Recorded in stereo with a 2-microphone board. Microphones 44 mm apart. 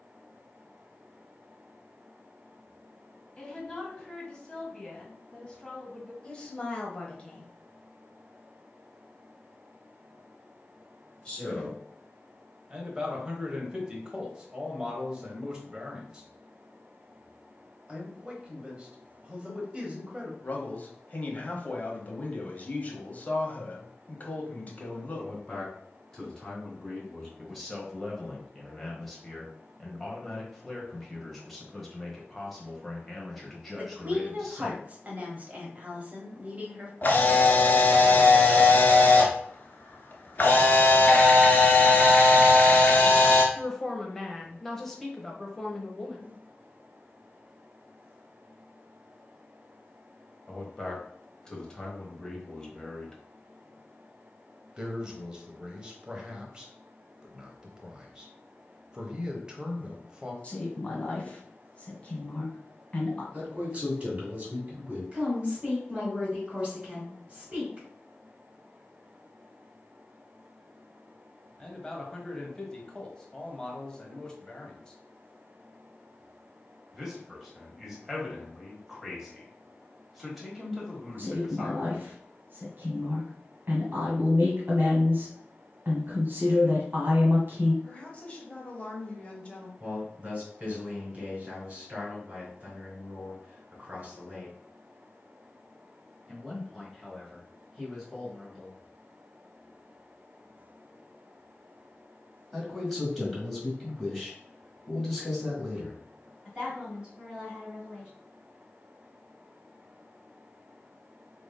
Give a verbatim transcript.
It had not occurred to Sylvia that Estrella would go. You smile, Barbicane. Zero. And about one hundred fifty Colts, all models and most variants. I am quite convinced, although it is incredible. Ruggles, hanging halfway out of the window as usual, saw her and called me to go and look. I went back to the time when Greed was it was self-leveling in an atmosphere, and automatic flare computers were supposed to make it possible for an amateur to judge the, the rate of descent. The Queen of Hearts, announced Aunt Allison, leading her. To reform a man, not to speak about reforming a woman. I went back to the time when Greed was married. Theirs was the race, perhaps, but not the prize. For he had turned up Fox. Saved my life, said King Mark, and I... Not quite so gentle as we could win. Come, speak, my worthy Corsican, speak. And about one hundred fifty Colts, all models and most variants. This person is evidently crazy. So take him to the lunatic asylum. Save my life, said King Mark, and I will make amends, and consider that I am a king. Perhaps I should not alarm you, young gentleman. While thus busily engaged, I was startled by a thundering roar across the lake. At one point, however, he was vulnerable. Not quite so gentle as we could wish. We'll discuss that later. At that moment, Marilla had a revelation.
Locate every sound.
3.4 s a woman speaking: 15° left (ahead or behind), 2.5 m
6.2 s a woman speaking: 25° left (ahead or behind), 1.1 m
11.2 s a man speaking: 25° left (ahead or behind), 1.6 m
12.7 s a man speaking: 20° right (ahead or behind), 0.9 m
17.9 s a man speaking: 25° right (ahead or behind), 1.2 m
20.4 s a man speaking: 40° left (ahead or behind), 1.1 m
25.2 s a man speaking: 10° left (ahead or behind), 2.5 m
27.4 s a man speaking: 5° left (ahead or behind), 0.9 m
33.8 s a woman speaking: 35° right (ahead or behind), 1.2 m
37.0 s a camera shutter: 45° left (ahead or behind), 1.0 m
43.5 s a woman speaking: 10° left (ahead or behind), 0.9 m
50.5 s a man speaking: 15° left (ahead or behind), 1.2 m
54.8 s a man speaking: 20° right (ahead or behind), 1.0 m
60.4 s a woman speaking: 30° left (ahead or behind), 1.8 m
63.3 s a man speaking: 30° right (ahead or behind), 2 m
65.1 s a woman speaking: 25° right (ahead or behind), 1.8 m
71.6 s a man speaking: 20° left (ahead or behind), 1.1 m
76.9 s a man speaking: 5° right (ahead or behind), 1.5 m
81.2 s a woman speaking: 50° right (ahead or behind), 1.5 m
87.8 s a woman speaking: 30° left (ahead or behind), 1.1 m
89.8 s a man speaking: 35° right (ahead or behind), 2 m
96.3 s a man speaking: centre (ahead or behind), 1.6 m
102.5 s a man speaking: centre (ahead or behind), 2.5 m
106.5 s a woman speaking: 15° right (ahead or behind), 2.5 m